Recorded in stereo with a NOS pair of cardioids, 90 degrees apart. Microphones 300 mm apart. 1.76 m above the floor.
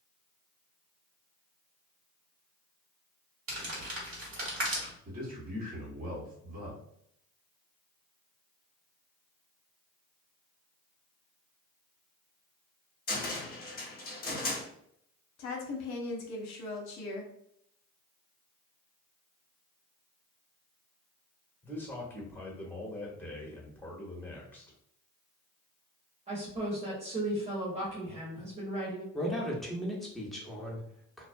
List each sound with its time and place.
3.5 s crumpling: 50° right, 1.3 m
5.0 s a man speaking: 35° right, 1.3 m
13.1 s a cupboard door: 30° left, 1.0 m
15.4 s a woman speaking: 65° left, 0.8 m
21.6 s a man speaking: 5° left, 1.2 m
26.3 s a woman speaking: 25° right, 1.2 m
29.1 s a man speaking: straight ahead, 0.9 m